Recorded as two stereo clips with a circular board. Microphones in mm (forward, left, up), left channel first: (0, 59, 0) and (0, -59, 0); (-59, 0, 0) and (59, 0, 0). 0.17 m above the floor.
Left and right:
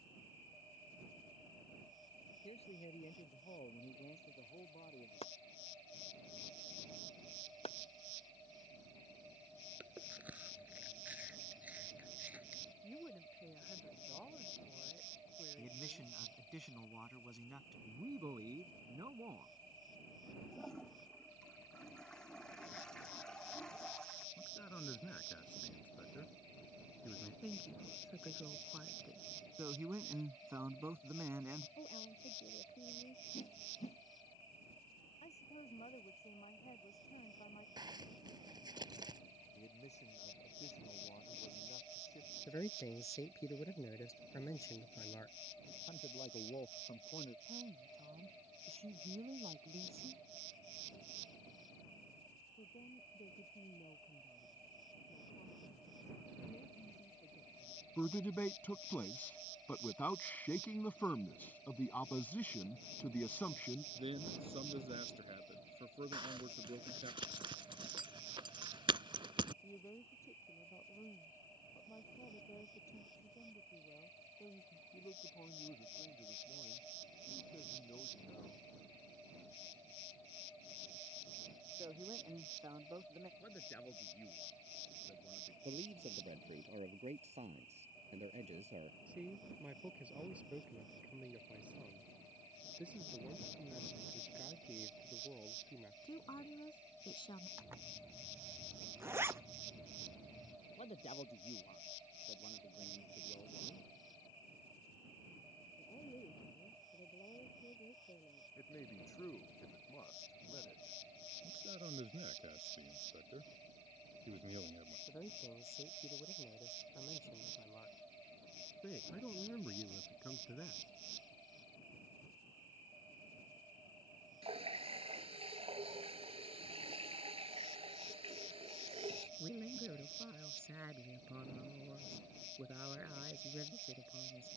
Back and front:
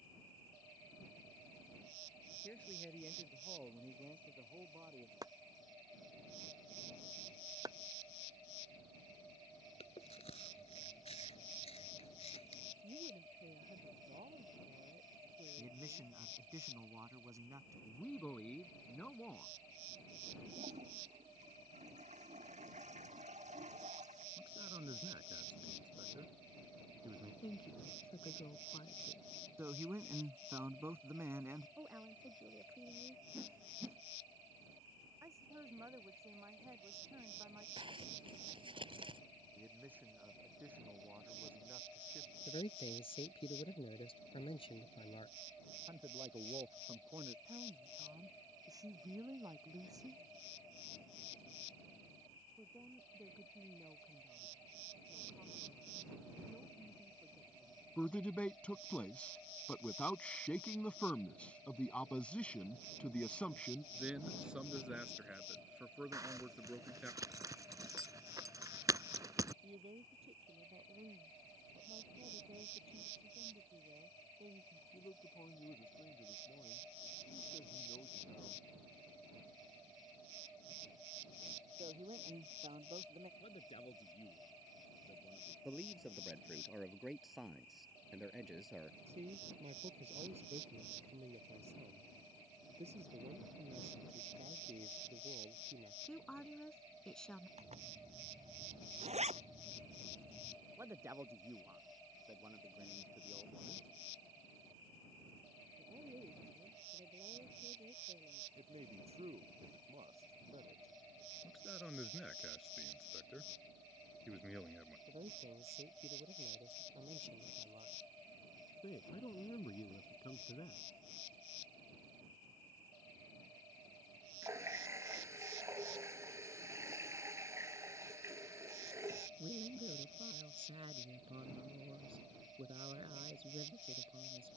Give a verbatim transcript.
Scarcely had he entered the hall when he glanced at the whole body of the... You wouldn't pay a hundred dollars for it, queried The admission he. of additional water was enough to, we believe, no more. What's that on his neck? Asked the inspector. Excuse me. Thank you, said the girl quietly. So he went and found both the man and... Oh, Alan, said Julia pleadingly. I suppose Mother would say my head was turned by my... The admission of additional water was enough to shift... The very things Saint Peter would have noticed are mentioned by Mark. Hunted like a wolf from corners... Tell me, Tom, is she really like Lucy? For then there could be no condolence, no confidence, no easy forgetfulness. Further debate took place, but without shaking the firmness of the opposition to the assumption. Then some disaster happened, for further onwards the broken chapter. You're very particular about room, but my father bears the chief wonderfully well, though he, he looked upon you as a stranger this morning. He says he knows you now. So he went and found both of them. What the devil do you want? Said one of the... The leaves of the breadfruit are of great size, and their edges are... See, my book has always spoken of the coming of my son. This is the wonderful message which God gave to the world through my... To Artemis, it shall... What the devil do you want? Said one of the grannies to the old woman. I knew, Father, but it belongs to a great family. It may be true, if it must. Let it. What's that on his neck? Asked the inspector. He was kneeling at my... The very things Saint Peter would have noticed are mentioned by Mark. Say, I don't remember you if it comes to that. We lingered a while sadly upon the moor, with our eyes riveted upon his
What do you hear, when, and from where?
2.4 s a man speaking: 105° left; by 5.1 s 65° left
5.2 s chopping: 60° left
9.8 s chewing: 165° right
12.8 s a woman speaking: straight ahead
15.6 s a man speaking: straight ahead
17.9 s a man speaking: 105° right
20.5 s a toilet flushing: 5° left
24.4 s a man speaking: 20° left
27.4 s a woman speaking: 175° right
29.6 s a man speaking: 45° right
31.8 s a woman speaking: 75° left
33.3 s a whoosh: 70° left
35.2 s a woman speaking: 65° left
37.8 s a zipper: 40° right
39.5 s a man speaking: 75° left
42.5 s a man speaking: 150° left
45.9 s a man speaking: 55° left
47.5 s a woman speaking: 60° right
52.6 s a woman speaking: 85° left
58.0 s a man speaking: 125° left
64.0 s a man speaking: 80° right
66.1 s a zipper: 55° right
69.6 s a woman speaking: 25° left
74.9 s a man speaking: 140° left
81.8 s a man speaking: 35° right
83.4 s a man speaking: 160° left
85.7 s a man speaking: 90° right
89.1 s a man speaking: 10° right
96.0 s a woman speaking: 100° left
97.6 s a zipper: 20° right
100.8 s a man speaking: 70° left
105.8 s a woman speaking: 45° left
108.6 s a man speaking: 30° left
111.4 s a man speaking: 90° right
115.1 s a man speaking: 25° left
118.8 s a man speaking: 165° left
124.4 s a running tap: 65° right
129.4 s a woman speaking: 25° right